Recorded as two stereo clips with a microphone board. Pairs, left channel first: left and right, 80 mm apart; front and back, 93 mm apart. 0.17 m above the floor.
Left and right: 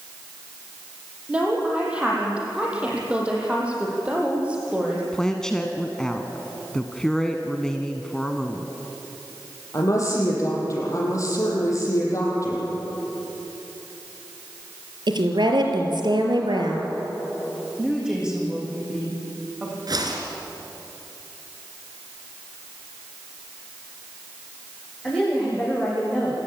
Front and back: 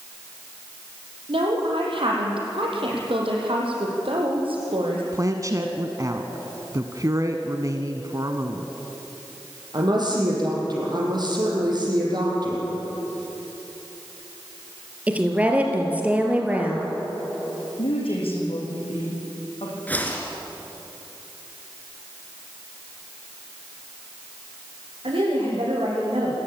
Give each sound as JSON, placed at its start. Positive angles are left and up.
{"t": 1.3, "sound": "a woman speaking", "azimuth_deg": -165, "distance_m": 5.5}
{"t": 5.1, "sound": "a woman speaking", "azimuth_deg": 170, "distance_m": 1.2}
{"t": 9.7, "sound": "a woman speaking", "azimuth_deg": 140, "distance_m": 6.5}
{"t": 15.1, "sound": "a woman speaking", "azimuth_deg": -105, "distance_m": 4.0}
{"t": 17.8, "sound": "a woman speaking", "azimuth_deg": -10, "distance_m": 8.0}
{"t": 19.9, "sound": "a whoosh", "azimuth_deg": -70, "distance_m": 3.0}
{"t": 25.0, "sound": "a woman speaking", "azimuth_deg": 165, "distance_m": 9.0}